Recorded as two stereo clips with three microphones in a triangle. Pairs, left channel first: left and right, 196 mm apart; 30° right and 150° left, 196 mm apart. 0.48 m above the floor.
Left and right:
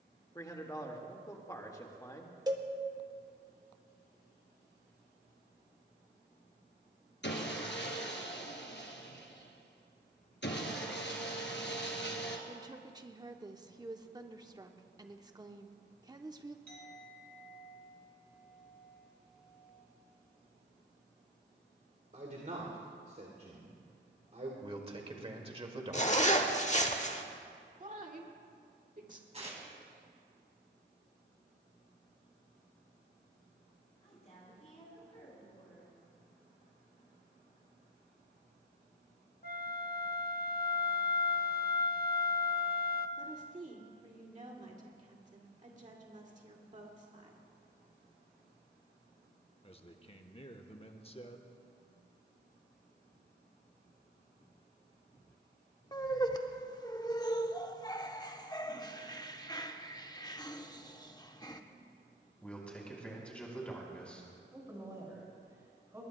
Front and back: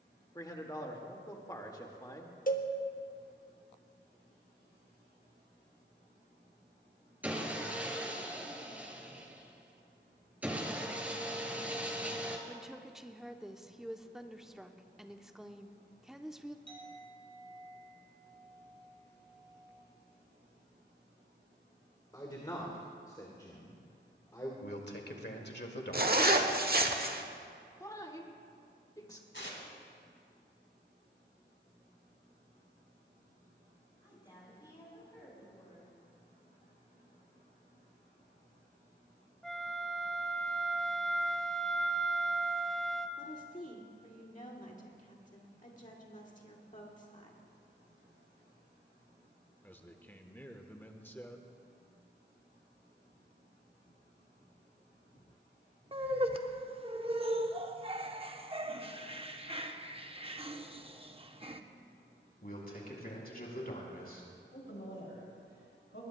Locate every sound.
0.3 s a man speaking: 30° left, 1.4 m
2.5 s a cowbell: 30° right, 0.9 m
7.2 s sawing: 70° left, 1.6 m
12.5 s a woman speaking: 125° right, 0.7 m
16.7 s a clink: 90° left, 4 m
22.1 s a man speaking: 90° right, 2 m
24.6 s a man speaking: 35° right, 1.8 m
25.9 s a zipper: 130° left, 0.9 m
27.8 s a woman speaking: 90° right, 1.7 m
29.3 s tearing paper: 35° right, 2.5 m
34.0 s a woman speaking: 35° left, 4 m
39.4 s a flute: 60° left, 0.7 m
43.2 s a woman speaking: 60° right, 1.7 m
49.6 s a man speaking: 45° left, 0.9 m
55.9 s laughter: 135° left, 0.8 m
62.4 s a man speaking: 5° left, 3 m
64.5 s a man speaking: 15° right, 4.5 m